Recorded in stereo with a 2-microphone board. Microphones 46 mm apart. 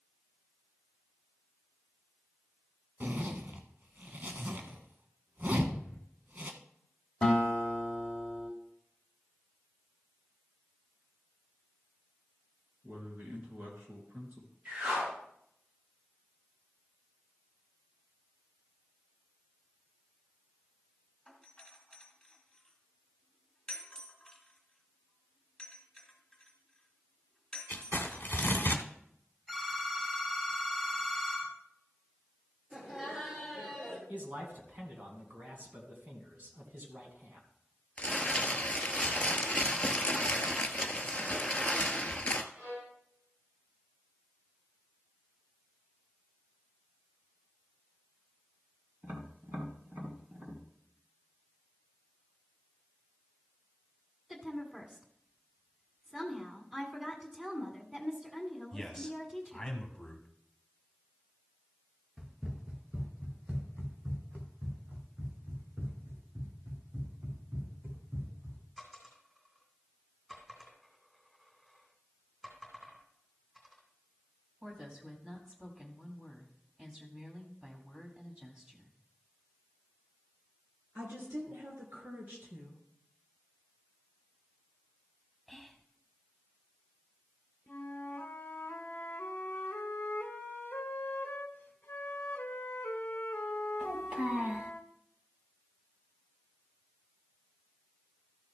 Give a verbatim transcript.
What are the intellectual principles? His life depended on the grasp of the fingers of his right hand. September first. Somehow, I forgot to tell Mother that Mister Underhill was yes, to be our teacher. I am a brute. Porthos, who had not spoken one word, answered merely by a word and a gesture. I just didn't have the courage to.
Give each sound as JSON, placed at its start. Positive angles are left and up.
{"t": 3.0, "sound": "a zipper", "side_deg": -45, "distance_m": 1.0}
{"t": 5.5, "sound": "a cupboard door", "side_deg": -40, "distance_m": 1.6}
{"t": 7.2, "sound": "a guitar", "side_deg": 15, "distance_m": 3.5}
{"t": 12.8, "sound": "a man speaking", "side_deg": -45, "distance_m": 3.0}
{"t": 14.7, "sound": "a whoosh", "side_deg": -30, "distance_m": 5.0}
{"t": 21.3, "sound": "a doorbell", "side_deg": 15, "distance_m": 2.0}
{"t": 27.7, "sound": "crumpling", "side_deg": 45, "distance_m": 0.9}
{"t": 29.5, "sound": "a phone ringing", "side_deg": -10, "distance_m": 2.5}
{"t": 32.7, "sound": "laughter", "side_deg": -15, "distance_m": 4.0}
{"t": 34.1, "sound": "a man speaking", "side_deg": -45, "distance_m": 2.0}
{"t": 38.0, "sound": "crumpling", "side_deg": 25, "distance_m": 0.8}
{"t": 42.5, "sound": "a violin", "side_deg": -70, "distance_m": 6.0}
{"t": 49.0, "sound": "tapping", "side_deg": -45, "distance_m": 2.0}
{"t": 54.3, "sound": "a woman speaking", "side_deg": -5, "distance_m": 1.6}
{"t": 58.7, "sound": "a man speaking", "side_deg": 15, "distance_m": 1.2}
{"t": 62.2, "sound": "running footsteps", "side_deg": -10, "distance_m": 1.7}
{"t": 68.8, "sound": "a dropped coin", "side_deg": -5, "distance_m": 3.0}
{"t": 74.6, "sound": "a woman speaking", "side_deg": -15, "distance_m": 1.6}
{"t": 81.0, "sound": "a woman speaking", "side_deg": -45, "distance_m": 2.5}
{"t": 85.5, "sound": "whispering", "side_deg": 5, "distance_m": 1.0}
{"t": 87.7, "sound": "a flute", "side_deg": 40, "distance_m": 0.9}
{"t": 93.8, "sound": "a child speaking", "side_deg": -30, "distance_m": 1.3}